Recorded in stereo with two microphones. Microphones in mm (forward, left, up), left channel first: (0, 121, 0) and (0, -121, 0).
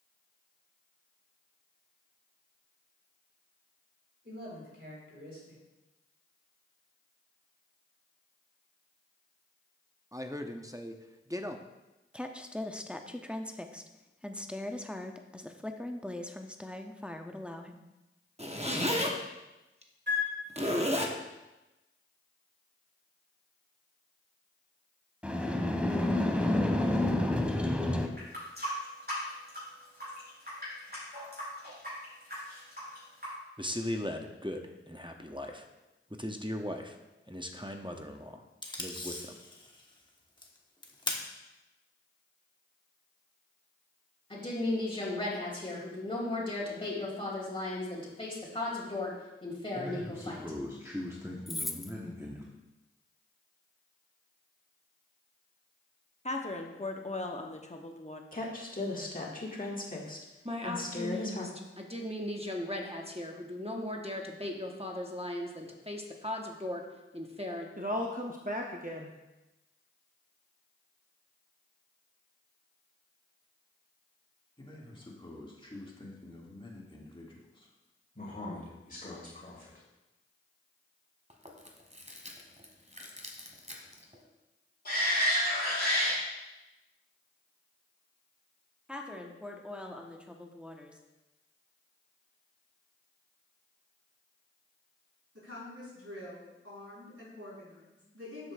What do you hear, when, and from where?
4.2 s a man speaking: 50° right (ahead or behind), 3.5 m
10.1 s a man speaking: 15° right (ahead or behind), 0.6 m
12.1 s a woman speaking: 5° right (ahead or behind), 0.6 m
18.4 s a zipper: 25° right (ahead or behind), 1.0 m
20.1 s a flute: 50° right (ahead or behind), 1.4 m
25.2 s a sliding door: 5° right (ahead or behind), 0.8 m
28.2 s a running tap: 40° right (ahead or behind), 5 m
33.6 s a man speaking: 20° right (ahead or behind), 0.6 m
38.6 s tape being pulled: 20° left (ahead or behind), 1.1 m
44.3 s a woman speaking: 20° left (ahead or behind), 3 m
49.8 s a man speaking: 10° right (ahead or behind), 1.1 m
51.5 s keys jangling: centre (ahead or behind), 0.6 m
56.2 s a woman speaking: 30° left (ahead or behind), 0.9 m
58.3 s a woman speaking: 35° left (ahead or behind), 1.6 m
60.5 s a woman speaking: 25° right (ahead or behind), 1.0 m
61.8 s a woman speaking: 25° right (ahead or behind), 1.0 m
67.8 s a woman speaking: 35° right (ahead or behind), 0.7 m
74.6 s a man speaking: 20° left (ahead or behind), 1.7 m
78.2 s a man speaking: 35° left (ahead or behind), 2.5 m
81.3 s chewing: 30° right (ahead or behind), 1.3 m
84.8 s a shout: 40° left (ahead or behind), 4.5 m
88.9 s a woman speaking: 5° right (ahead or behind), 1.0 m
95.3 s a woman speaking: 80° right, 4.5 m